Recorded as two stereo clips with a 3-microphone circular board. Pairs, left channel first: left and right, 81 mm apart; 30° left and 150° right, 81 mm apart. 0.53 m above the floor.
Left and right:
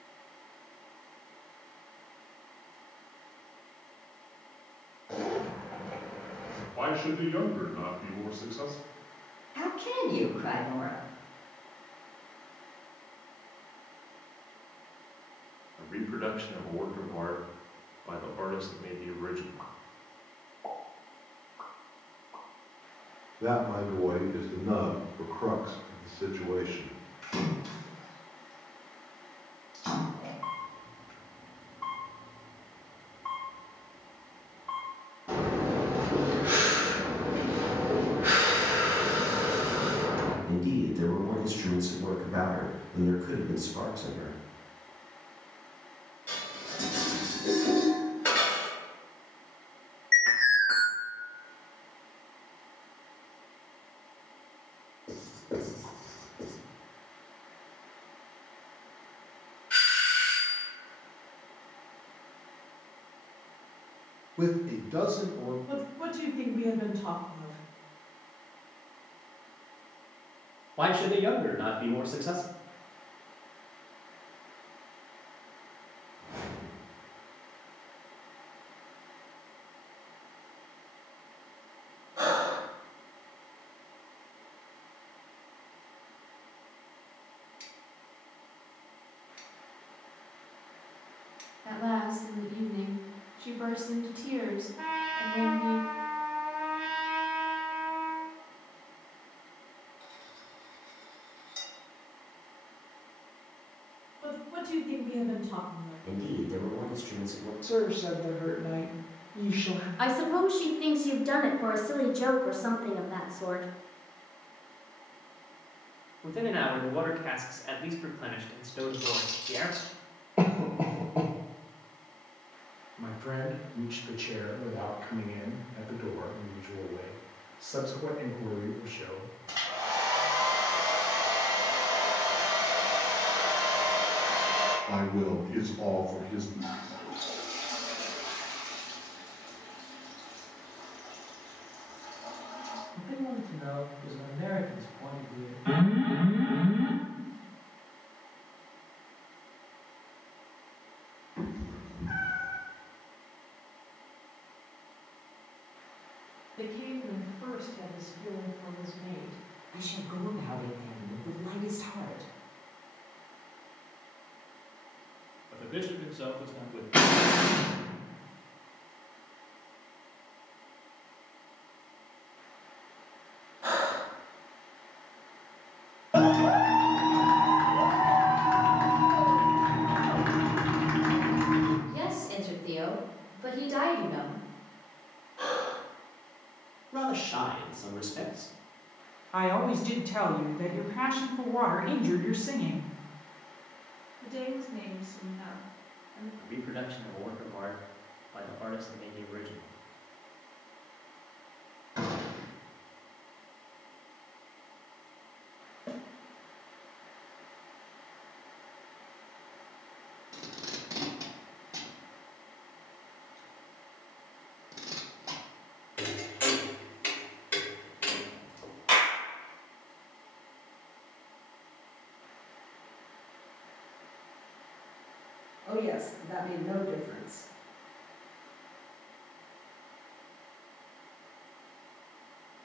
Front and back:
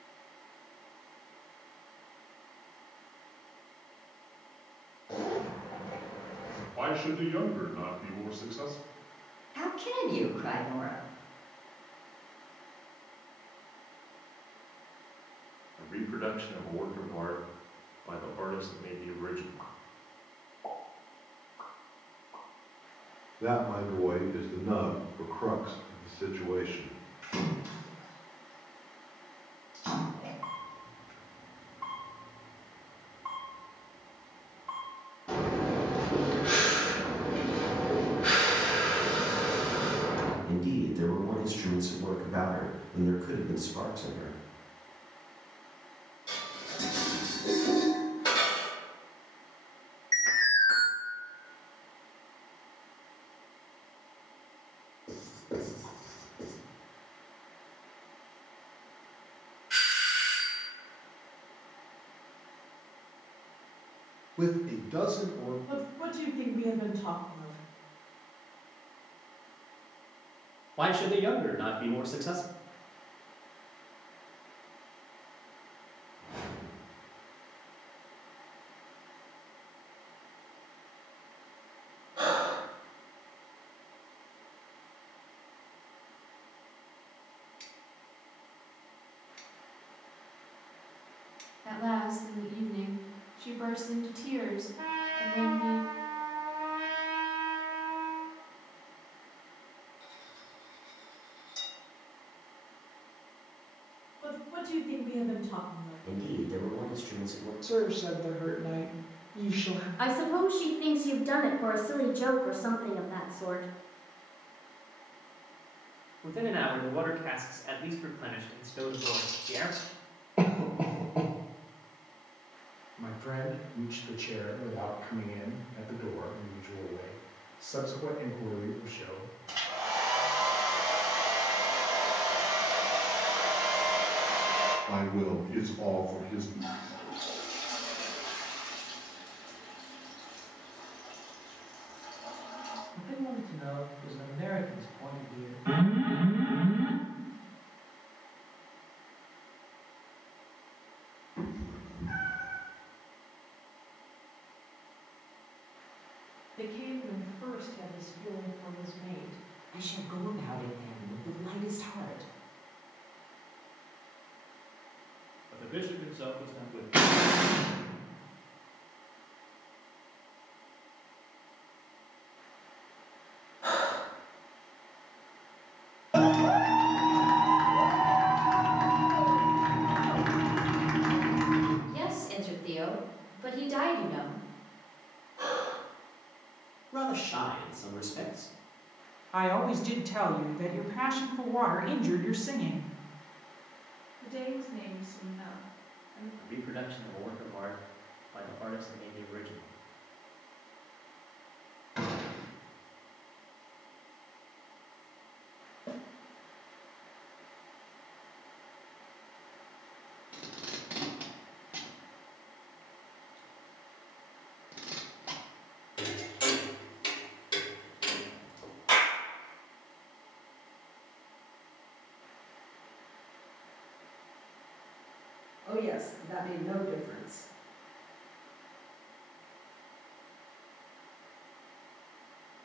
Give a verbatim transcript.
Why should the younger not be more successful? How can you? Cried Nora. A reproduction of a work of art by the artist that made the original. That, my boy, is the nub or crux of the situation. Indeed, there were more instruments at work about her than there could have been sparks in her. With a dozen or... What, what do you think we have been talking of? Why should the younger not be more successful? At last, in the evening, she burst into tears, and when he... What, what do you think we have been talking of? Indeed, there were more instruments at work. Sir, said the hurt knight, you shall have... I suppose she thinks you've done it for a silly joke or something of that sort. Within an hour, the water casks at least replenished and stowed aboard. The Arab... My friend reached the chair without coming in at the door in the usual way. Subsequent inquiry will show. I will is all for his... What they wanted to know was an American's point of view. The caveman first had his feeling for his mate. I shall go about it then with the lightest heart. But the bishop himself was not with him. Yes, answered Theo, but he died, you know. Rather shy in some respects. I always did tell you that your passion for water injured your singing. The day was named soon enough. And a reproduction of a work of art by the artist that made the original. Oh yes, that made no difference.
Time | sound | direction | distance
5.1 | a zipper | 15° left | 0.8 m
6.8 | a man speaking | 135° left | 1.2 m
9.5 | a woman speaking | 105° left | 0.9 m
15.8 | a man speaking | 25° left | 0.7 m
19.6 | a pop | 10° left | 1.5 m
23.4 | a man speaking | 95° right | 0.9 m
27.2 | a splash | 175° left | 1.5 m
30.4 | a camera shutter | 135° left | 0.9 m
35.3 | breathing | 35° right | 1.0 m
40.5 | a man speaking | 115° right | 1.3 m
46.3 | dishes clattering | 25° left | 1.6 m
50.1 | an alarm | 15° left | 1.4 m
55.1 | writing | 20° left | 1.9 m
59.7 | a doorbell | 120° left | 1.1 m
64.4 | a man speaking | 100° right | 0.6 m
65.7 | a woman speaking | 15° left | 1.8 m
70.8 | a man speaking | 65° right | 0.7 m
76.2 | a whoosh | 45° right | 1.2 m
82.2 | breathing | 135° right | 0.7 m
87.6 | scissors | 35° right | 1.0 m
91.7 | a woman speaking | 85° right | 0.9 m
94.8 | a trumpet | 170° right | 0.6 m
100.0 | cutlery clinking | 20° left | 1.4 m
104.2 | a woman speaking | 15° right | 1.9 m
106.0 | a man speaking | 135° right | 1.1 m
107.6 | a woman speaking | 105° left | 0.8 m
110.0 | a woman speaking | 25° left | 0.7 m
116.2 | a man speaking | 170° left | 0.9 m
118.7 | a pop | 15° left | 1.0 m
120.4 | a cough | 110° right | 0.6 m
123.0 | a man speaking | straight ahead | 1.6 m
129.5 | a hair dryer | 120° right | 1.2 m
134.9 | a man speaking | 15° left | 1.2 m
136.5 | a toilet flushing | 30° left | 1.2 m
142.9 | a man speaking | 80° right | 1.2 m
145.7 | an alarm | 170° right | 1.2 m
151.4 | a cat meowing | 15° left | 1.8 m
156.6 | a woman speaking | 75° left | 1.0 m
159.7 | a woman speaking | 100° right | 0.9 m
165.5 | a man speaking | 175° right | 0.7 m
166.9 | an explosion | 150° left | 0.5 m
173.6 | breathing | 35° right | 0.6 m
176.1 | a clap | 75° right | 0.7 m
181.9 | a woman speaking | 70° right | 1.2 m
185.4 | breathing | 170° left | 0.8 m
186.9 | a man speaking | 25° left | 0.9 m
189.3 | a woman speaking | 120° left | 0.6 m
194.2 | a woman speaking | 15° left | 1.1 m
196.4 | a man speaking | 175° right | 0.6 m
202.0 | a gunshot | 65° right | 0.9 m
205.9 | a snare drum | 5° left | 0.5 m
210.3 | tape being pulled | 90° right | 0.5 m
216.0 | a thud | 25° left | 0.7 m
218.9 | a clap | 10° left | 1.6 m
225.7 | a woman speaking | 135° right | 1.4 m